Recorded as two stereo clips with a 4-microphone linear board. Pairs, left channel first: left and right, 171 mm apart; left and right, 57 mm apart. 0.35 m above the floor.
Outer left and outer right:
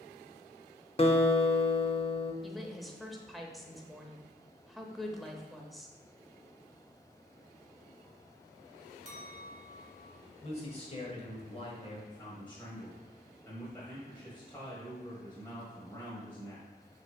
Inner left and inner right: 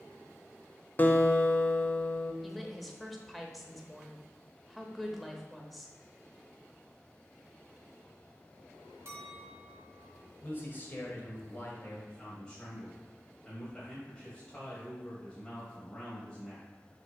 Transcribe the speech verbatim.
He lit his first pipe since morning. How good life was. Lucy stared at him with wide eyed and found him trembling, and with the handkerchiefs tied over his mouth and round his neck,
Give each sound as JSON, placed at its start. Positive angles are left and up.
{"t": 1.0, "sound": "a guitar", "side_deg": 35, "distance_m": 0.6}
{"t": 2.4, "sound": "a woman speaking", "side_deg": 0, "distance_m": 0.9}
{"t": 9.1, "sound": "a clink", "side_deg": -50, "distance_m": 2.0}
{"t": 10.4, "sound": "a man speaking", "side_deg": 40, "distance_m": 1.5}
{"t": 12.1, "sound": "a man speaking", "side_deg": 10, "distance_m": 1.6}